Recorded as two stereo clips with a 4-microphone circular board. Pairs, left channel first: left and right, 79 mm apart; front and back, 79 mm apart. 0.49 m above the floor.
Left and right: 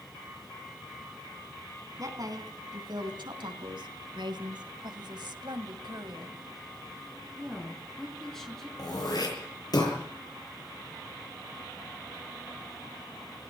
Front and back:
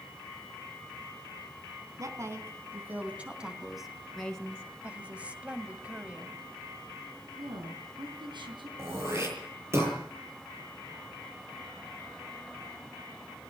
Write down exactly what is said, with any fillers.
Net bag and fill with chopped apples, raisins, but it's a splendid courier. Yeah, I think she did.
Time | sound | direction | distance
2.0 | a woman speaking | 130° right | 4 m
4.8 | a woman speaking | 105° right | 2 m
7.4 | a woman speaking | 175° left | 5.5 m
8.8 | throat clearing | 125° left | 8.5 m